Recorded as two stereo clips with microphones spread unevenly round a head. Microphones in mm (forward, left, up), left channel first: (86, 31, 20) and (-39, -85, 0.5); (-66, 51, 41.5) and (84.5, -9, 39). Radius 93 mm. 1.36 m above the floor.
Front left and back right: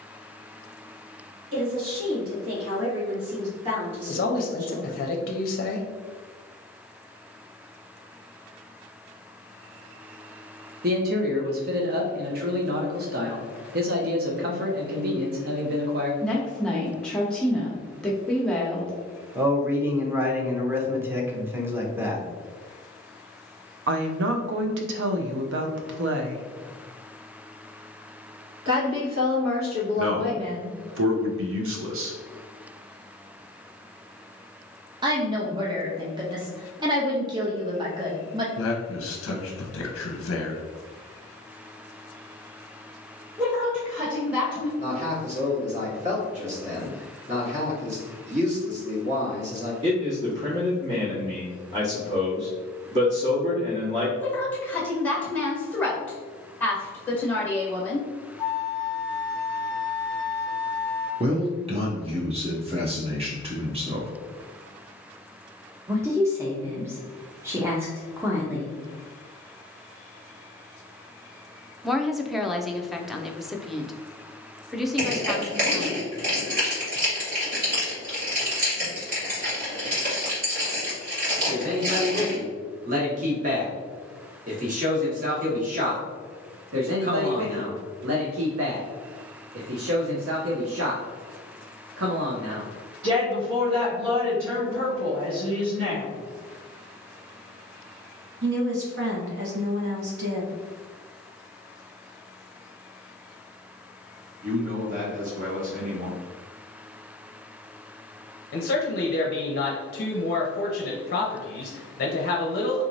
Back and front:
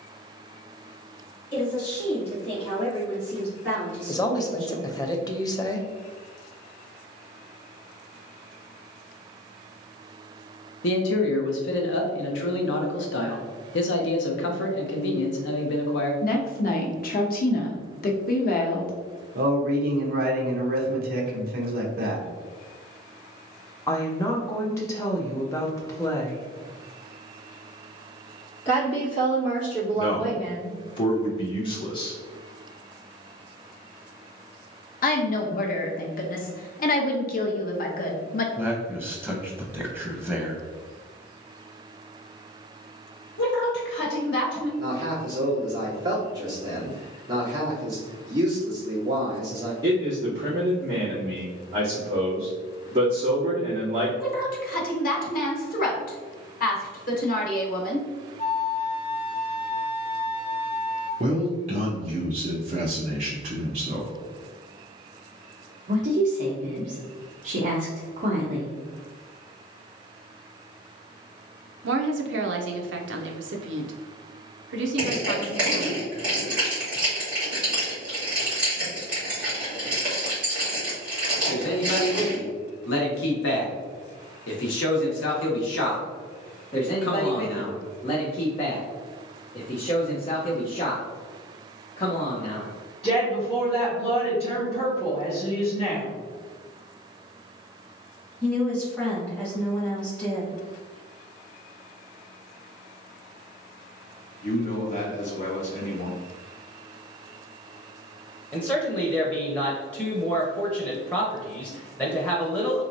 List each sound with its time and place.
1.5 s a woman speaking: 155° right, 2.0 m; by 5.0 s 110° right, 2.5 m
4.1 s a man speaking: 90° left, 0.7 m
10.8 s a man speaking: straight behind, 0.7 m
16.2 s a woman speaking: 130° left, 0.8 m
19.4 s a man speaking: 60° right, 0.8 m
23.9 s a woman speaking: 130° right, 0.6 m
28.6 s a woman speaking: 150° right, 1.8 m
30.0 s a man speaking: 140° right, 0.8 m
35.0 s a woman speaking: 170° left, 0.6 m
38.6 s a man speaking: 75° left, 0.6 m
43.4 s a woman speaking: 145° left, 1.0 m
44.8 s a man speaking: 90° right, 1.4 m
49.8 s a man speaking: 90° right, 1.4 m
54.2 s a woman speaking: 125° left, 1.0 m
58.4 s a flute: 110° left, 0.5 m
61.2 s a man speaking: 80° right, 0.6 m
65.9 s a woman speaking: 65° right, 0.7 m
71.8 s a woman speaking: 45° right, 0.5 m
75.0 s crushing: 105° right, 2.0 m
81.4 s a man speaking: 170° left, 1.0 m
86.7 s a man speaking: 140° right, 0.8 m
93.0 s a woman speaking: 145° right, 1.6 m
98.4 s a woman speaking: 120° right, 1.2 m
104.4 s a man speaking: 165° right, 0.7 m
108.5 s a man speaking: 75° left, 0.6 m